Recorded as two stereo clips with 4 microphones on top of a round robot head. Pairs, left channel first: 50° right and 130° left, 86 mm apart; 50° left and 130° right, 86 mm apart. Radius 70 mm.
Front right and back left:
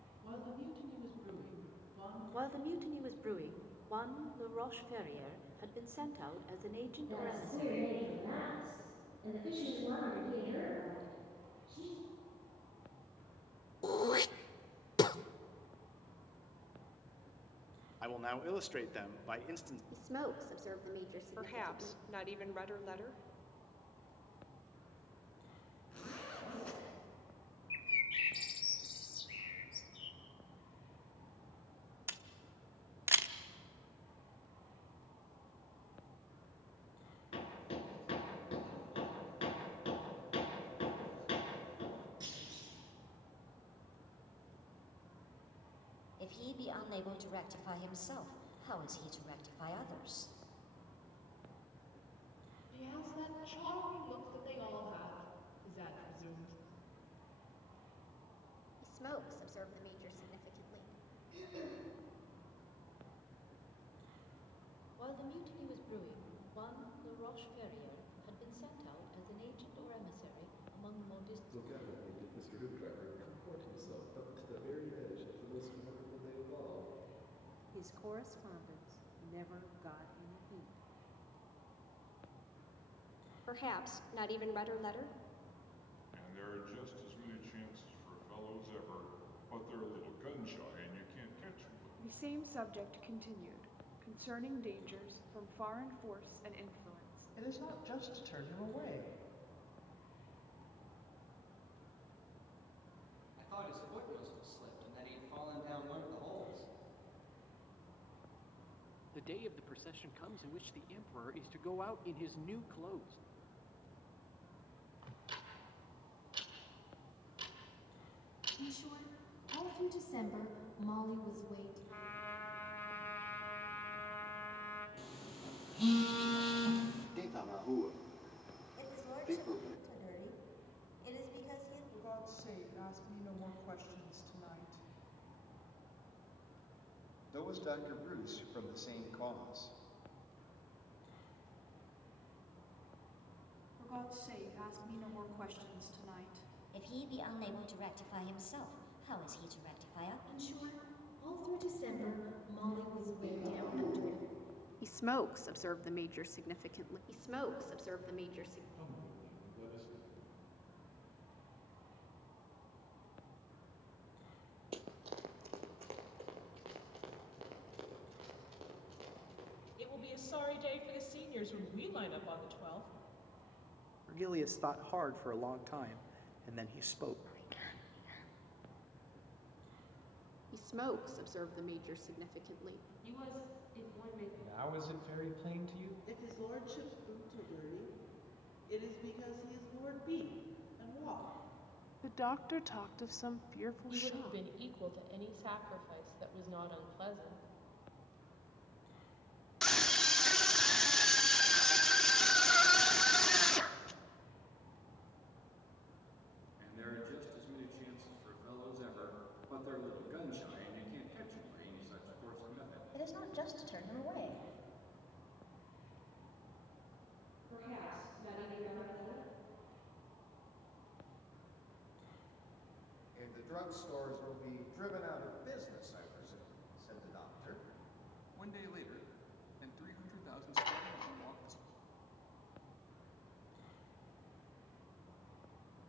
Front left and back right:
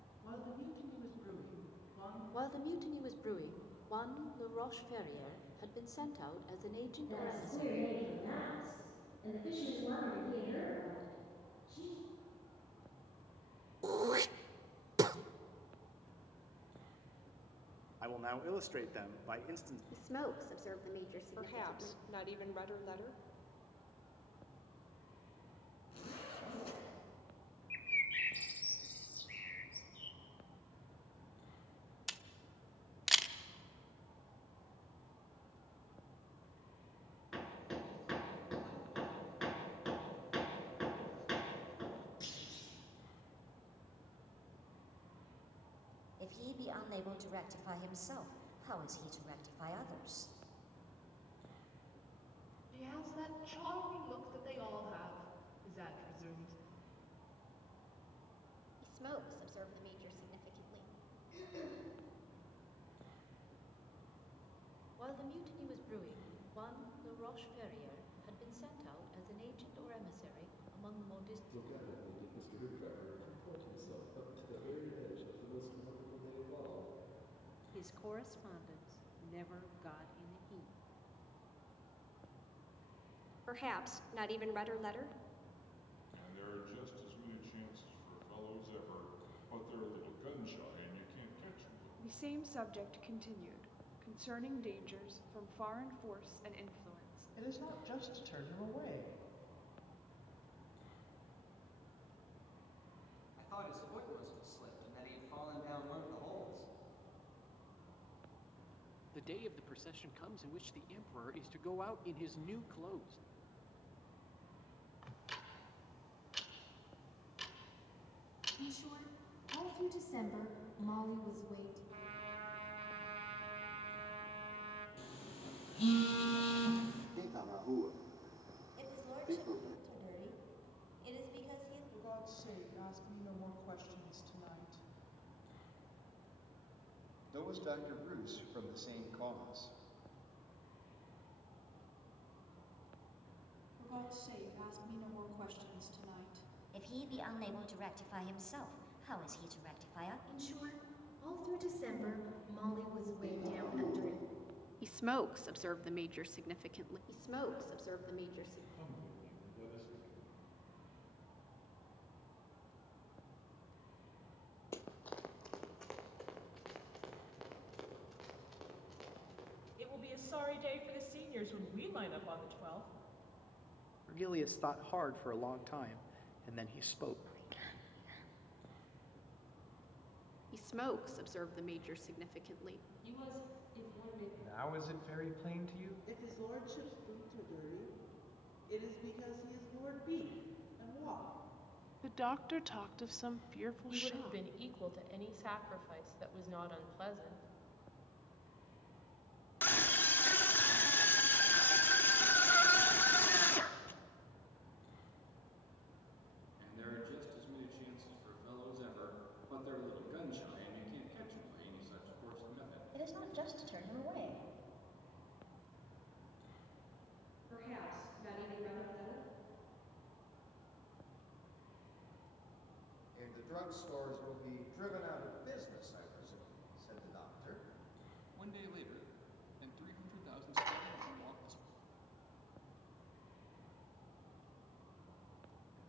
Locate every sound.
0.2 s a woman speaking: 105° left, 7.5 m
2.3 s a woman speaking: 80° left, 1.7 m
7.1 s a woman speaking: 95° left, 8.5 m
13.8 s throat clearing: 85° right, 0.5 m
18.0 s a man speaking: 140° right, 1.3 m
19.9 s a woman speaking: 95° left, 1.4 m
21.4 s a woman speaking: 30° left, 1.5 m
25.9 s a zipper: 30° left, 5.5 m
27.7 s a bird: 25° right, 1.1 m
32.1 s a camera shutter: 140° left, 1.3 m
37.3 s hammering: 40° right, 3.5 m
42.2 s a clunk: 90° left, 9.5 m
46.2 s a woman speaking: 80° right, 2.5 m
52.7 s a woman speaking: 45° right, 5.5 m
58.8 s a woman speaking: 100° right, 2.5 m
61.3 s throat clearing: 110° left, 7 m
65.0 s a woman speaking: 45° right, 2.5 m
71.5 s a man speaking: 50° left, 8 m
77.7 s a woman speaking: 130° left, 1.3 m
83.5 s a woman speaking: 50° right, 1.7 m
86.1 s a man speaking: 30° left, 4 m
92.0 s a woman speaking: 170° left, 1.2 m
97.4 s a woman speaking: 5° left, 3.5 m
103.4 s a man speaking: 105° left, 5.5 m
109.1 s a man speaking: 10° right, 0.8 m
115.0 s ticking: 140° left, 2.5 m
118.6 s a woman speaking: 5° right, 3.5 m
121.9 s a trumpet: 115° right, 2.5 m
125.0 s a phone buzzing: 40° left, 5 m
127.2 s a man speaking: 135° right, 1.2 m
128.8 s a woman speaking: 105° right, 3.5 m
131.9 s a woman speaking: 10° left, 3 m
137.3 s a man speaking: 95° right, 3 m
143.8 s a woman speaking: 155° right, 4 m
146.7 s a woman speaking: 35° right, 2.5 m
150.3 s a woman speaking: 40° right, 7 m
153.2 s a man speaking: 100° left, 9 m
154.8 s a woman speaking: 65° right, 0.9 m
157.1 s a woman speaking: 50° left, 1.8 m
158.8 s a man speaking: 125° left, 9 m
164.7 s running footsteps: 110° left, 0.9 m; by 169.7 s 140° left, 8 m
169.8 s a woman speaking: 65° right, 2 m
174.1 s a man speaking: 100° left, 1.0 m
177.3 s whispering: 90° right, 1.1 m
180.5 s a woman speaking: 135° left, 1.2 m
183.0 s a man speaking: 30° left, 4.5 m
184.4 s a man speaking: 125° left, 2.5 m
186.1 s a woman speaking: straight ahead, 7 m
192.0 s a woman speaking: 55° right, 0.8 m
193.9 s a woman speaking: 150° left, 1.9 m
199.6 s a scream: 25° left, 1.2 m
206.6 s a man speaking: 170° right, 6 m
212.9 s a woman speaking: 90° right, 3 m
217.5 s a woman speaking: 135° left, 9.5 m
223.2 s a man speaking: 10° left, 3 m
228.4 s a man speaking: 100° right, 3 m
230.6 s dishes clattering: 75° right, 2.5 m